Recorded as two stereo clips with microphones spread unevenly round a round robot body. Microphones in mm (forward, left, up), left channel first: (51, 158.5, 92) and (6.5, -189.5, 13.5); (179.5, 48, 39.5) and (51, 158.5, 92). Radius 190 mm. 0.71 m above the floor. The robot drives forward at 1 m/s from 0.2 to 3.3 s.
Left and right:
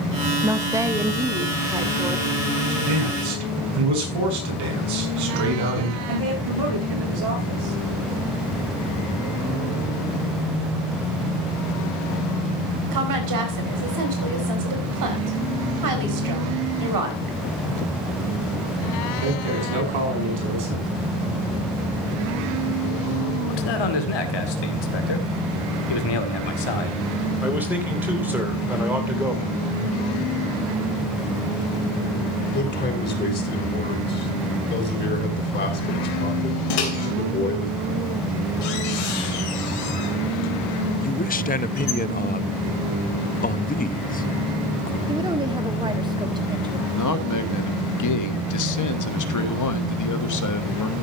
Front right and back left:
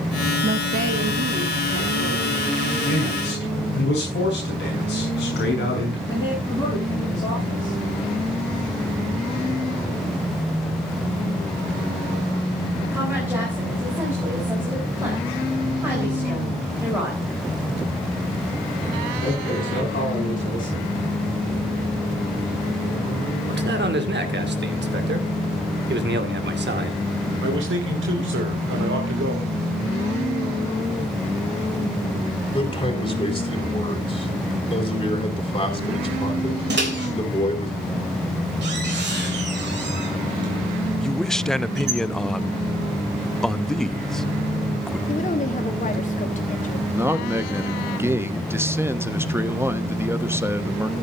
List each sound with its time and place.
0.4 s a woman speaking: 160° right, 0.7 m; by 2.3 s 175° right, 2.5 m
2.7 s a man speaking: 70° right, 6.5 m; by 6.0 s 75° right, 6 m
6.1 s a woman speaking: 120° right, 9.5 m
12.9 s a woman speaking: 135° right, 4 m
19.2 s a man speaking: 95° right, 6 m
23.5 s a man speaking: 110° left, 2.5 m
27.4 s a man speaking: straight behind, 2.5 m
32.5 s a man speaking: 15° left, 4 m
36.7 s a microwave: 115° left, 3.5 m
41.0 s a man speaking: 10° left, 0.6 m
45.1 s a woman speaking: 30° right, 1.3 m
46.9 s a man speaking: 45° left, 1.3 m